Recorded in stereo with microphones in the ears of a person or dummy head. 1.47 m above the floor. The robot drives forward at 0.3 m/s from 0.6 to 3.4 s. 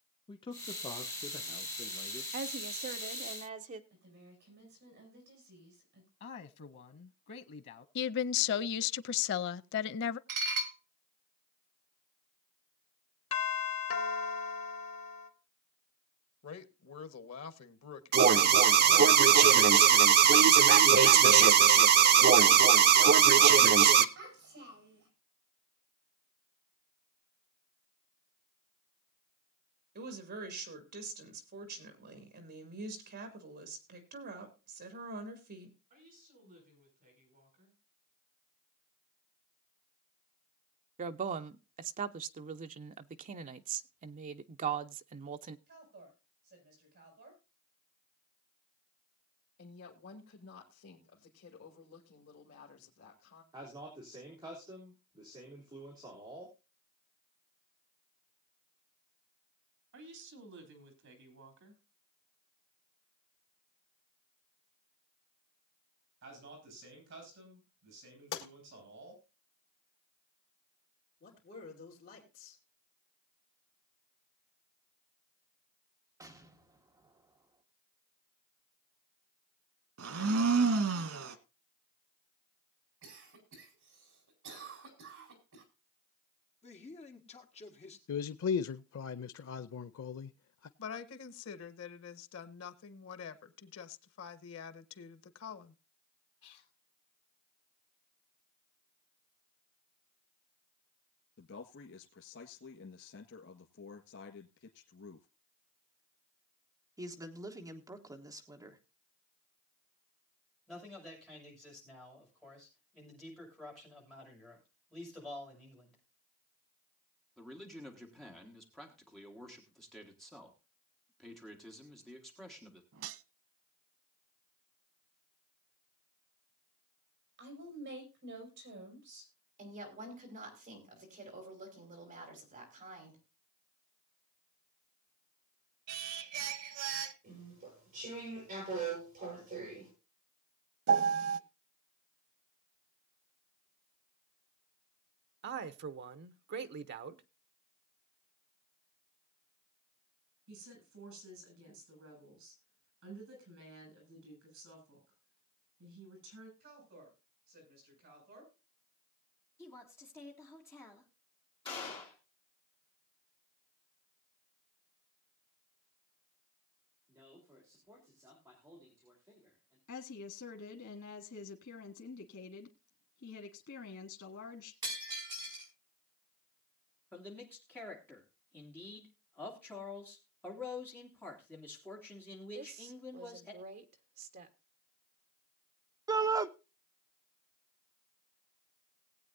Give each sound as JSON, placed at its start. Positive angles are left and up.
{"t": 0.3, "sound": "a man speaking", "side_deg": 25, "distance_m": 0.9}
{"t": 2.3, "sound": "a woman speaking", "side_deg": -55, "distance_m": 0.8}
{"t": 3.9, "sound": "a woman speaking", "side_deg": -55, "distance_m": 7.5}
{"t": 6.2, "sound": "a man speaking", "side_deg": 65, "distance_m": 0.8}
{"t": 8.0, "sound": "a woman speaking", "side_deg": 65, "distance_m": 0.6}
{"t": 10.3, "sound": "dishes clattering", "side_deg": -60, "distance_m": 1.0}
{"t": 13.3, "sound": "a doorbell", "side_deg": 75, "distance_m": 2.0}
{"t": 16.4, "sound": "a man speaking", "side_deg": 85, "distance_m": 1.2}
{"t": 18.1, "sound": "an alarm", "side_deg": -50, "distance_m": 0.7}
{"t": 24.1, "sound": "a child speaking", "side_deg": -55, "distance_m": 6.5}
{"t": 29.9, "sound": "a woman speaking", "side_deg": -55, "distance_m": 2.5}
{"t": 35.9, "sound": "a woman speaking", "side_deg": -40, "distance_m": 9.0}
{"t": 41.0, "sound": "a woman speaking", "side_deg": -40, "distance_m": 0.6}
{"t": 45.7, "sound": "a woman speaking", "side_deg": -50, "distance_m": 8.0}
{"t": 49.6, "sound": "a woman speaking", "side_deg": 70, "distance_m": 2.0}
{"t": 53.5, "sound": "a man speaking", "side_deg": -20, "distance_m": 3.0}
{"t": 59.9, "sound": "a woman speaking", "side_deg": -70, "distance_m": 3.0}
{"t": 66.2, "sound": "a man speaking", "side_deg": -60, "distance_m": 8.5}
{"t": 68.3, "sound": "a gunshot", "side_deg": 65, "distance_m": 1.7}
{"t": 71.2, "sound": "a man speaking", "side_deg": 50, "distance_m": 3.5}
{"t": 76.2, "sound": "an explosion", "side_deg": -20, "distance_m": 1.4}
{"t": 80.0, "sound": "a blender", "side_deg": -85, "distance_m": 1.3}
{"t": 83.0, "sound": "a cough", "side_deg": -70, "distance_m": 4.5}
{"t": 86.6, "sound": "a man speaking", "side_deg": 35, "distance_m": 1.7}
{"t": 88.1, "sound": "a man speaking", "side_deg": 70, "distance_m": 0.6}
{"t": 90.8, "sound": "a woman speaking", "side_deg": 75, "distance_m": 1.3}
{"t": 96.4, "sound": "whispering", "side_deg": 65, "distance_m": 2.5}
{"t": 101.4, "sound": "a man speaking", "side_deg": 65, "distance_m": 1.5}
{"t": 107.0, "sound": "a woman speaking", "side_deg": -15, "distance_m": 1.2}
{"t": 110.7, "sound": "a man speaking", "side_deg": 5, "distance_m": 6.5}
{"t": 117.4, "sound": "a man speaking", "side_deg": 0, "distance_m": 1.6}
{"t": 122.9, "sound": "a whoosh", "side_deg": -75, "distance_m": 0.7}
{"t": 127.4, "sound": "a woman speaking", "side_deg": -55, "distance_m": 5.5}
{"t": 129.6, "sound": "a woman speaking", "side_deg": -40, "distance_m": 4.5}
{"t": 135.9, "sound": "singing", "side_deg": -85, "distance_m": 1.0}
{"t": 137.2, "sound": "chewing", "side_deg": -40, "distance_m": 9.5}
{"t": 140.9, "sound": "a piano", "side_deg": -85, "distance_m": 0.7}
{"t": 145.4, "sound": "a man speaking", "side_deg": -60, "distance_m": 0.7}
{"t": 150.5, "sound": "a woman speaking", "side_deg": -70, "distance_m": 8.0}
{"t": 156.6, "sound": "a woman speaking", "side_deg": -45, "distance_m": 9.5}
{"t": 159.6, "sound": "a woman speaking", "side_deg": 15, "distance_m": 2.5}
{"t": 161.7, "sound": "a gunshot", "side_deg": 25, "distance_m": 4.0}
{"t": 167.1, "sound": "a man speaking", "side_deg": -10, "distance_m": 3.5}
{"t": 169.9, "sound": "a woman speaking", "side_deg": 75, "distance_m": 1.6}
{"t": 174.8, "sound": "breaking glass", "side_deg": -25, "distance_m": 6.0}
{"t": 177.1, "sound": "a man speaking", "side_deg": 10, "distance_m": 2.5}
{"t": 182.5, "sound": "a woman speaking", "side_deg": -45, "distance_m": 1.3}
{"t": 186.1, "sound": "a shout", "side_deg": -15, "distance_m": 0.6}